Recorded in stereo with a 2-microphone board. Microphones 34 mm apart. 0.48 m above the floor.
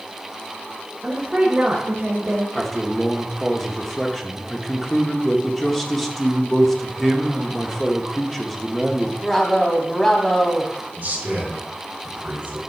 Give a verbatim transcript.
I'm afraid not, Lieutenant. After a long pause of reflection, I concluded that the justice due both to him and my fellow creatures demanded... Bravo, bravo! Instead, grateful.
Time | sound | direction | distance
1.0 | a woman speaking | 20° right (ahead or behind) | 1.5 m
2.5 | a man speaking | 5° left (ahead or behind) | 1.0 m
9.2 | a woman speaking | 15° left (ahead or behind) | 1.4 m
10.9 | a man speaking | 45° right (ahead or behind) | 2.5 m